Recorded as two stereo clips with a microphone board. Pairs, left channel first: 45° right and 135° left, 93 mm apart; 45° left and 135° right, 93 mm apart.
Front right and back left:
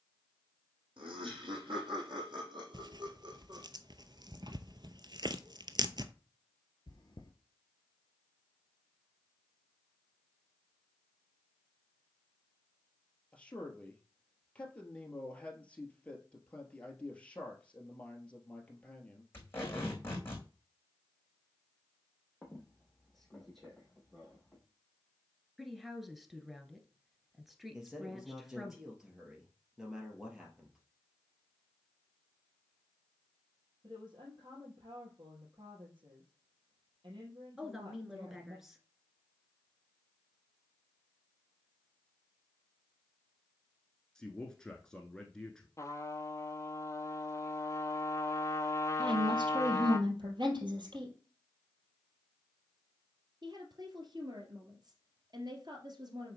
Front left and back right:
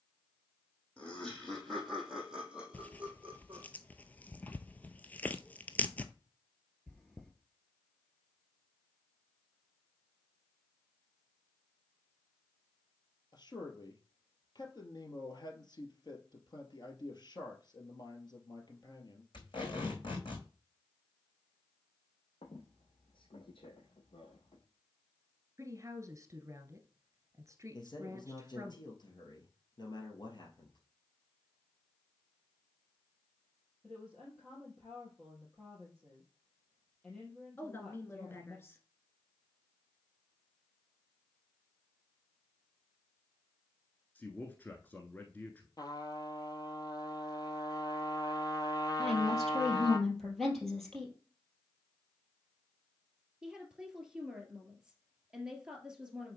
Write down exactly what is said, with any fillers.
Assuredly, Captain Nemo hadn't seen fit to plant the idea of sharks in the minds of my companion. Squeaky chair, well. Pretty houses stood round it, and streets branched from... They said it was not from... genteel to hurry, no matter what happened. But it was uncommon powerful in the provinces, and Inverans... Oh, the mean little beggars. See wolf tracks on red deer tracks. I must hurry home and prevent his escape. He had a playful humor at moments, and they thought this was one of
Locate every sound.
1.0 s laughter: 125° left, 4 m; by 3.7 s 170° left, 2.5 m
2.7 s tearing paper: 115° left, 0.6 m
6.9 s chewing: 35° right, 2.5 m
13.3 s a man speaking: 30° left, 2.0 m
19.3 s tape being pulled: 20° left, 4 m
22.4 s a squeak: 45° left, 2.5 m
25.6 s a woman speaking: 140° right, 1.3 m
27.7 s a man speaking: 55° left, 2 m
33.8 s a woman speaking: 125° left, 3 m
37.6 s a woman speaking: 55° left, 1.5 m
44.1 s a man speaking: 25° left, 1.1 m
45.8 s a trumpet: 10° left, 0.9 m
49.0 s a woman speaking: 130° left, 3 m
53.4 s a woman speaking: 145° left, 2 m